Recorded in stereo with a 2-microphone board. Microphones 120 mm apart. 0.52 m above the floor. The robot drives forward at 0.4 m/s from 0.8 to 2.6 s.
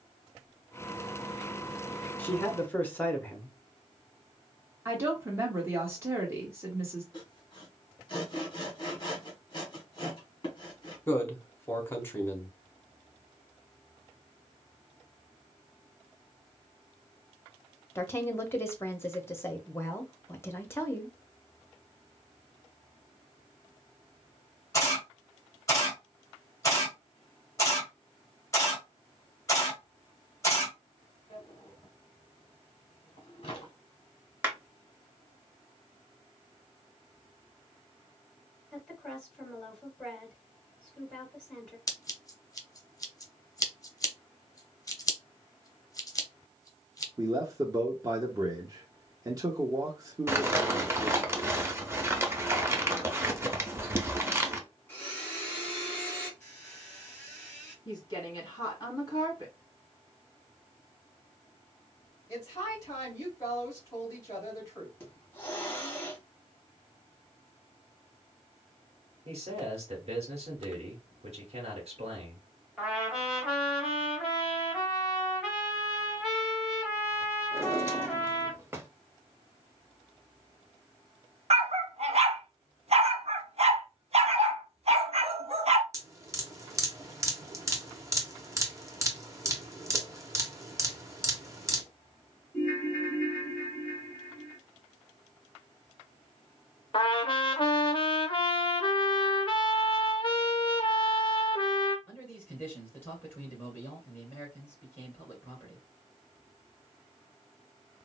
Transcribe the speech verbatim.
She had the first sight of him. I don't remember the austerity, said Missus Good for countrymen. D'Artagnan looked at his friends as if to say, well, what did I tell you? Cut the crust from a loaf of bread. Scoop out the center. We left the boat by the bridge and took a walk through the He's getting it hot on the carpet. It's high time you fellows told each other the truth. He says that business and duty, which he cannot explain, the talk between de Morbihan and the Americans became public property.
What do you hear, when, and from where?
2.2 s a man speaking: 15° left (ahead or behind), 0.7 m
4.8 s a woman speaking: 20° right (ahead or behind), 1.2 m
7.1 s sawing: 40° left (ahead or behind), 1.1 m
11.1 s a man speaking: 15° left (ahead or behind), 0.8 m
17.9 s a woman speaking: 20° left (ahead or behind), 0.7 m
24.7 s a camera shutter: 25° left (ahead or behind), 1.7 m
31.3 s a drawer: 45° left (ahead or behind), 1.1 m
34.4 s a clap: 15° right (ahead or behind), 0.8 m
38.7 s a woman speaking: 10° left (ahead or behind), 2.5 m
41.9 s scissors: 30° left (ahead or behind), 0.7 m
47.2 s a man speaking: 30° right (ahead or behind), 0.7 m
50.3 s crumpling: 20° right (ahead or behind), 0.6 m
54.9 s a blender: 15° left (ahead or behind), 1.5 m
56.4 s a squeak: 15° left (ahead or behind), 2.5 m
57.9 s a woman speaking: 35° left (ahead or behind), 2.5 m
62.3 s a woman speaking: 30° left (ahead or behind), 2.5 m
65.0 s a hiss: 15° left (ahead or behind), 0.9 m
69.2 s a man speaking: 60° right (ahead or behind), 1.3 m
72.8 s a trumpet: 5° right (ahead or behind), 1.7 m
77.5 s a drawer: 20° right (ahead or behind), 0.9 m
81.5 s a dog barking: 60° right (ahead or behind), 0.5 m
85.9 s dripping: 25° right (ahead or behind), 0.9 m
92.5 s a ringtone: 10° left (ahead or behind), 1.7 m
96.9 s a trumpet: 45° left (ahead or behind), 0.6 m
102.1 s a man speaking: 20° left (ahead or behind), 2.5 m